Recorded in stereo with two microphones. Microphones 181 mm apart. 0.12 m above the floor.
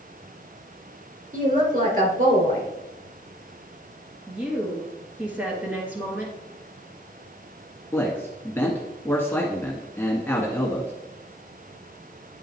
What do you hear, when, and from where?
1.3 s a woman speaking: 45° right (ahead or behind), 2 m
4.3 s a woman speaking: 10° right (ahead or behind), 2.5 m
7.9 s a man speaking: 10° left (ahead or behind), 1.3 m